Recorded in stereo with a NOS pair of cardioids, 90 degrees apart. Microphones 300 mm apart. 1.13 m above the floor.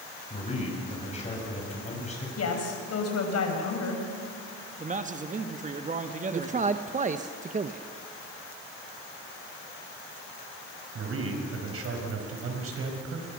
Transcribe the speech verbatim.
Marie, when they started to understand. Yes, those who have died of hunger. The masses of infantry are drawing together. You've tried twice to kill me. Marie, when they sharp enough to understand perfectly.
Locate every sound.
0.3 s a man speaking: 20° left, 8 m
2.4 s a woman speaking: 55° left, 6 m
4.8 s a man speaking: 25° right, 1.8 m
6.3 s a man speaking: 25° right, 0.9 m
10.9 s a man speaking: 50° right, 5.5 m